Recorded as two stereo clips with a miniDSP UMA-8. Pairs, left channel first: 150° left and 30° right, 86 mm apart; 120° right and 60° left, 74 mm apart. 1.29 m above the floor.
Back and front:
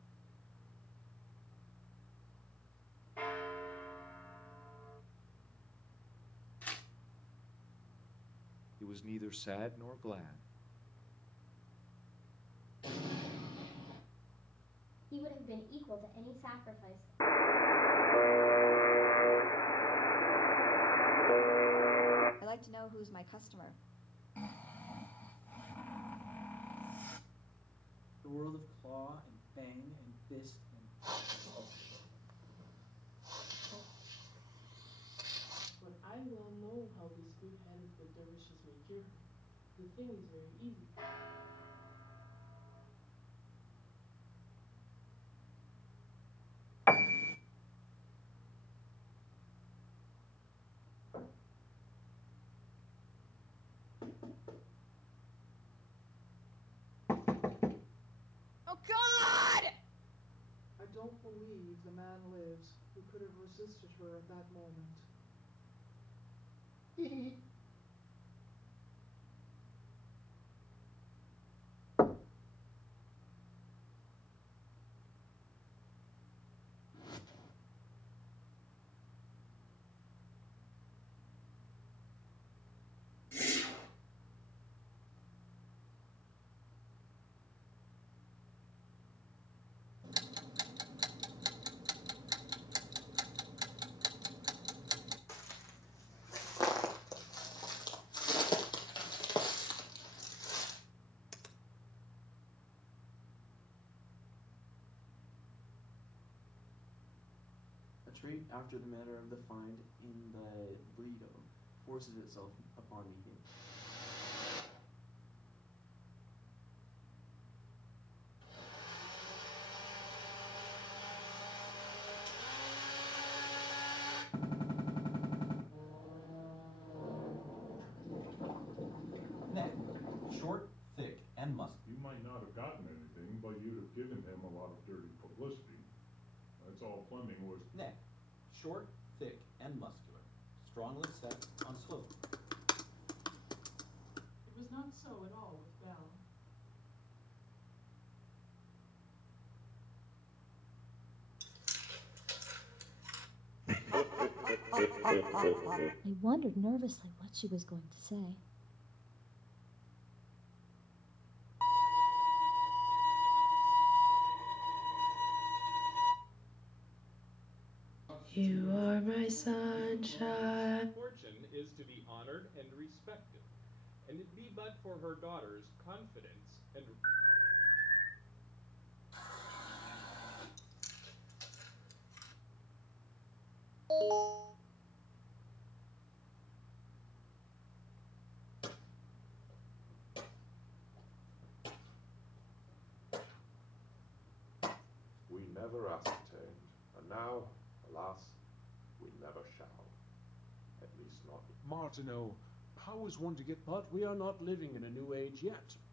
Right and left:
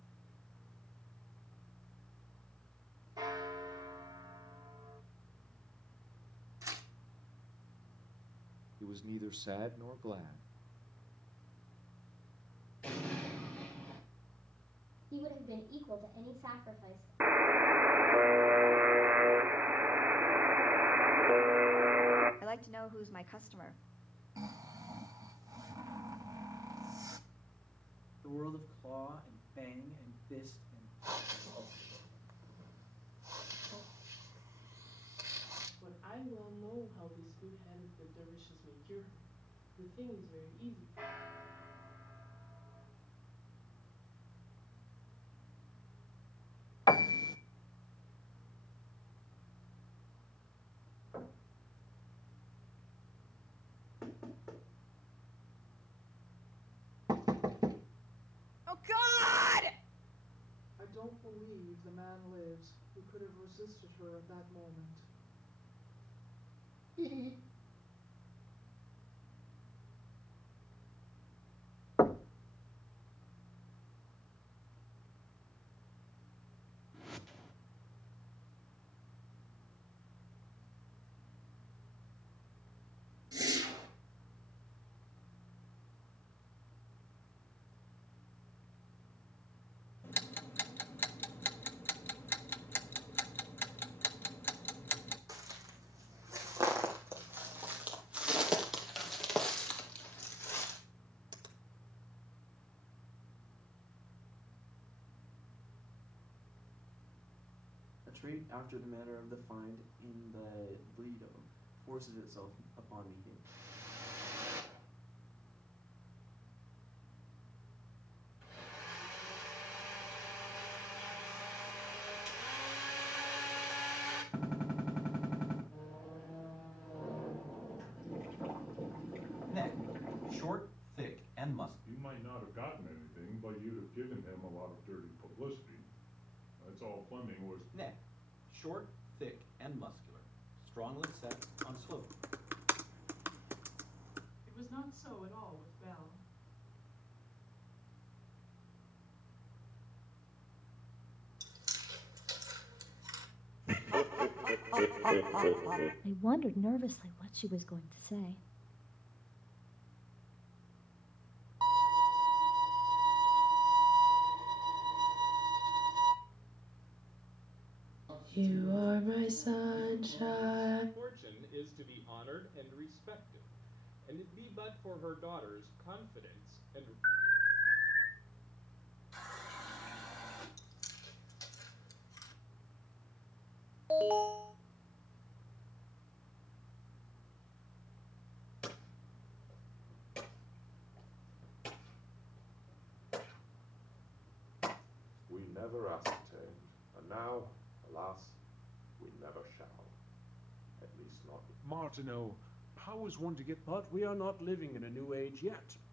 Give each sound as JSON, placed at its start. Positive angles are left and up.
{"t": 3.2, "sound": "a bell", "azimuth_deg": 80, "distance_m": 1.3}
{"t": 6.6, "sound": "tearing paper", "azimuth_deg": 85, "distance_m": 1.2}
{"t": 8.8, "sound": "a man speaking", "azimuth_deg": 70, "distance_m": 0.8}
{"t": 12.8, "sound": "an explosion", "azimuth_deg": 170, "distance_m": 6.0}
{"t": 15.1, "sound": "a woman speaking", "azimuth_deg": 100, "distance_m": 3.0}
{"t": 17.2, "sound": "a buzzer", "azimuth_deg": 120, "distance_m": 0.8}
{"t": 22.4, "sound": "a woman speaking", "azimuth_deg": 170, "distance_m": 0.8}
{"t": 24.4, "sound": "snoring", "azimuth_deg": 85, "distance_m": 0.8}
{"t": 28.2, "sound": "a man speaking", "azimuth_deg": 175, "distance_m": 2.5}
{"t": 31.0, "sound": "breathing", "azimuth_deg": 15, "distance_m": 1.2}
{"t": 35.8, "sound": "a woman speaking", "azimuth_deg": 145, "distance_m": 4.5}
{"t": 41.0, "sound": "a bell", "azimuth_deg": 125, "distance_m": 4.5}
{"t": 46.9, "sound": "a piano", "azimuth_deg": -145, "distance_m": 0.6}
{"t": 51.1, "sound": "knocking", "azimuth_deg": 140, "distance_m": 6.5}
{"t": 54.0, "sound": "knocking", "azimuth_deg": 155, "distance_m": 4.5}
{"t": 57.1, "sound": "knocking", "azimuth_deg": 90, "distance_m": 1.1}
{"t": 58.7, "sound": "a shout", "azimuth_deg": 15, "distance_m": 0.5}
{"t": 60.8, "sound": "a woman speaking", "azimuth_deg": 110, "distance_m": 3.5}
{"t": 67.0, "sound": "laughter", "azimuth_deg": 95, "distance_m": 3.5}
{"t": 72.0, "sound": "knocking", "azimuth_deg": -165, "distance_m": 0.7}
{"t": 76.9, "sound": "a whoosh", "azimuth_deg": 155, "distance_m": 1.1}
{"t": 83.3, "sound": "a whoosh", "azimuth_deg": 90, "distance_m": 4.0}
{"t": 90.0, "sound": "ticking", "azimuth_deg": -60, "distance_m": 0.7}
{"t": 95.3, "sound": "footsteps", "azimuth_deg": 95, "distance_m": 4.0}
{"t": 101.3, "sound": "a finger snap", "azimuth_deg": 65, "distance_m": 1.4}
{"t": 108.1, "sound": "a man speaking", "azimuth_deg": 110, "distance_m": 3.5}
{"t": 113.5, "sound": "a whoosh", "azimuth_deg": 115, "distance_m": 2.5}
{"t": 118.4, "sound": "a blender", "azimuth_deg": 145, "distance_m": 8.5}
{"t": 124.3, "sound": "a gunshot", "azimuth_deg": 140, "distance_m": 3.5}
{"t": 125.7, "sound": "a squeak", "azimuth_deg": 150, "distance_m": 6.5}
{"t": 128.0, "sound": "boiling", "azimuth_deg": 145, "distance_m": 8.5}
{"t": 129.5, "sound": "a man speaking", "azimuth_deg": 160, "distance_m": 9.0}
{"t": 131.8, "sound": "a man speaking", "azimuth_deg": 140, "distance_m": 3.5}
{"t": 137.7, "sound": "a man speaking", "azimuth_deg": 130, "distance_m": 3.5}
{"t": 141.0, "sound": "typing on a keyboard", "azimuth_deg": 120, "distance_m": 0.6}
{"t": 144.5, "sound": "a woman speaking", "azimuth_deg": 165, "distance_m": 6.0}
{"t": 151.4, "sound": "chewing", "azimuth_deg": 30, "distance_m": 1.4}
{"t": 153.7, "sound": "laughter", "azimuth_deg": 15, "distance_m": 0.7}
{"t": 156.0, "sound": "a woman speaking", "azimuth_deg": -50, "distance_m": 0.6}
{"t": 161.6, "sound": "a violin", "azimuth_deg": 85, "distance_m": 0.8}
{"t": 168.1, "sound": "singing", "azimuth_deg": 70, "distance_m": 1.4}
{"t": 170.9, "sound": "a man speaking", "azimuth_deg": 25, "distance_m": 1.2}
{"t": 177.0, "sound": "an alarm", "azimuth_deg": 155, "distance_m": 6.5}
{"t": 179.1, "sound": "a running tap", "azimuth_deg": 155, "distance_m": 4.0}
{"t": 180.6, "sound": "chewing", "azimuth_deg": -155, "distance_m": 1.1}
{"t": 183.9, "sound": "an alarm", "azimuth_deg": -5, "distance_m": 0.7}
{"t": 188.6, "sound": "hammering", "azimuth_deg": 160, "distance_m": 6.5}
{"t": 195.3, "sound": "a man speaking", "azimuth_deg": 105, "distance_m": 3.5}
{"t": 201.6, "sound": "a man speaking", "azimuth_deg": 115, "distance_m": 1.1}
{"t": 203.7, "sound": "a man speaking", "azimuth_deg": -175, "distance_m": 1.0}